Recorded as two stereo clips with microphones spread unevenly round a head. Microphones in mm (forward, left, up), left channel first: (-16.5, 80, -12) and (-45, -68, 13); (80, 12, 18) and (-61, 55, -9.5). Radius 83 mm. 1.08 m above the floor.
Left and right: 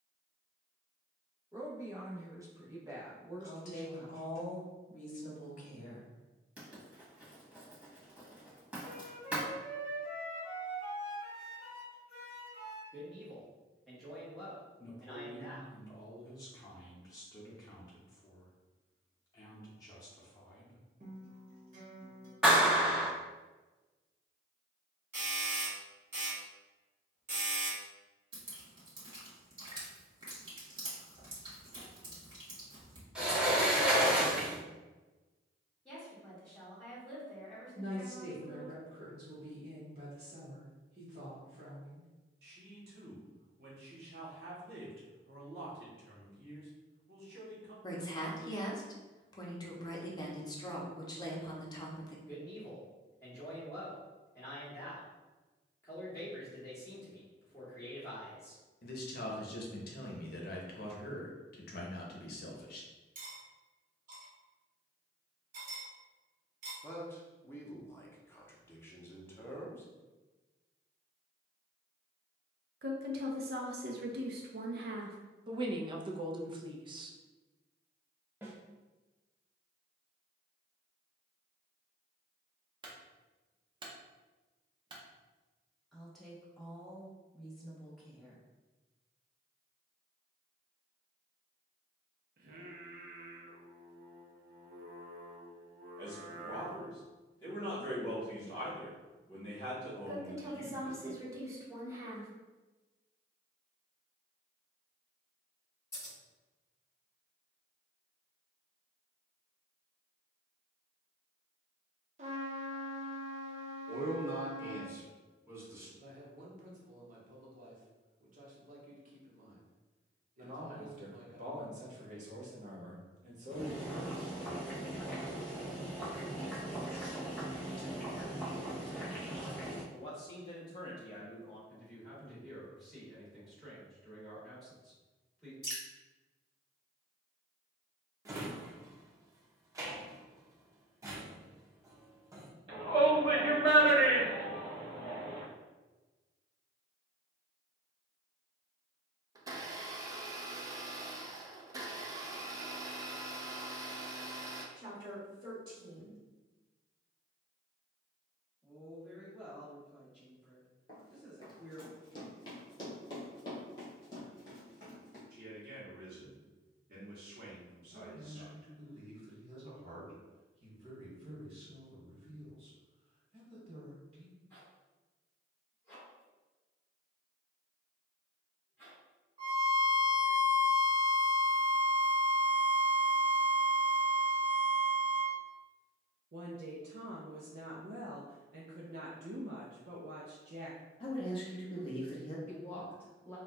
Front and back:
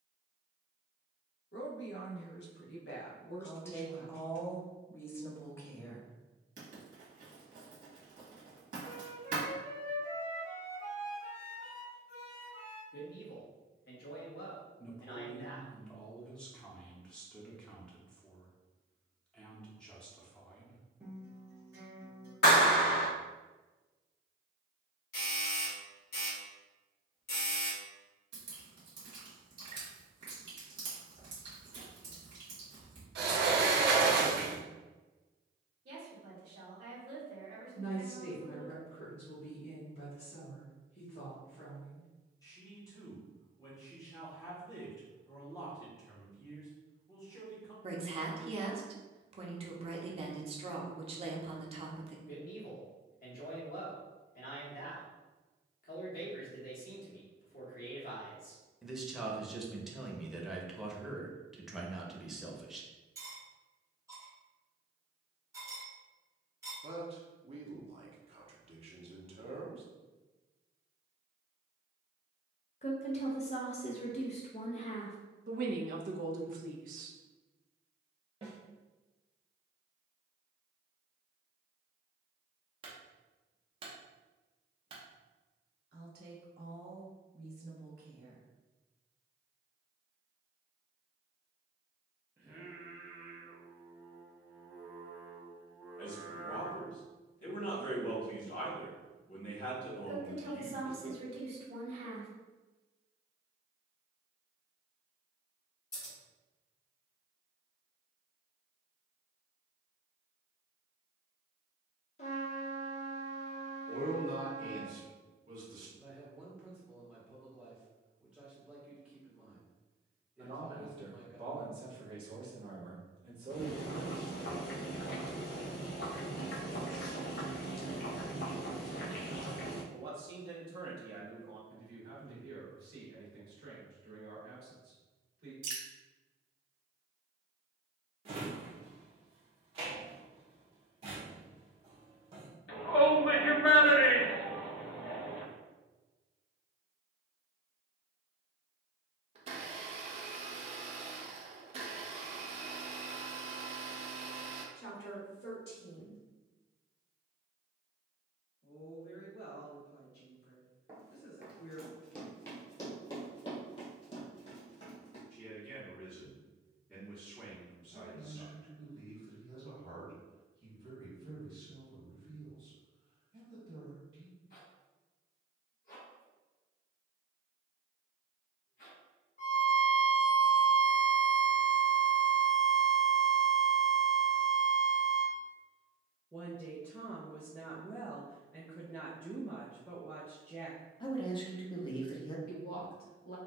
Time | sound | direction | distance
1.5 | a woman speaking | 30° right | 0.7 m
3.4 | a woman speaking | 60° left | 0.9 m
6.6 | writing | 170° right | 1.2 m
8.8 | a flute | 5° right | 1.8 m
12.9 | a man speaking | 10° right | 1.0 m
14.8 | a man speaking | 80° left | 0.8 m
21.0 | a guitar | 130° right | 1.5 m
22.4 | a clap | 15° right | 1.6 m
25.1 | a doorbell | 20° right | 1.9 m
28.3 | dripping | 140° right | 1.5 m
33.1 | a sliding door | straight behind | 0.9 m
35.9 | a woman speaking | 155° left | 1.3 m
37.8 | a woman speaking | 40° right | 1.3 m
42.4 | a man speaking | 90° right | 1.2 m
47.8 | a woman speaking | 130° left | 0.8 m
52.3 | a man speaking | 5° left | 1.3 m
58.8 | a man speaking | 80° left | 0.7 m
63.1 | cutlery clinking | 120° right | 1.1 m
66.8 | a man speaking | 145° left | 0.8 m
72.8 | a woman speaking | 70° right | 0.6 m
75.5 | a woman speaking | 160° right | 0.6 m
78.4 | a snare drum | 155° right | 1.0 m
82.8 | a clunk | 160° right | 0.8 m
85.9 | a woman speaking | 165° left | 1.4 m
92.4 | singing | 115° right | 0.6 m
96.0 | a man speaking | 15° left | 1.7 m
100.1 | a woman speaking | 175° right | 1.0 m
105.9 | scissors | straight ahead | 1.9 m
112.2 | a trumpet | 60° right | 0.6 m
113.9 | a man speaking | 175° right | 1.3 m
116.0 | a man speaking | 125° right | 1.0 m
120.4 | a man speaking | 140° right | 1.3 m
123.5 | boiling | 5° right | 0.7 m
129.9 | a man speaking | 125° left | 0.5 m
131.7 | a man speaking | 165° left | 1.5 m
135.6 | dripping | 145° left | 1.6 m
138.2 | a drawer | 145° right | 0.7 m
142.7 | a shout | 40° right | 1.3 m
149.3 | a blender | 170° right | 0.5 m
154.8 | a woman speaking | 35° right | 1.7 m
158.6 | a woman speaking | 15° right | 1.5 m
160.9 | running footsteps | 110° left | 1.1 m
165.3 | a man speaking | 115° right | 1.0 m
167.9 | a man speaking | 150° right | 1.8 m
174.5 | a zipper | straight ahead | 1.6 m
179.4 | a violin | 45° right | 1.0 m
186.3 | a woman speaking | 105° right | 0.5 m
191.0 | a man speaking | 40° left | 0.7 m
192.5 | a woman speaking | straight ahead | 1.0 m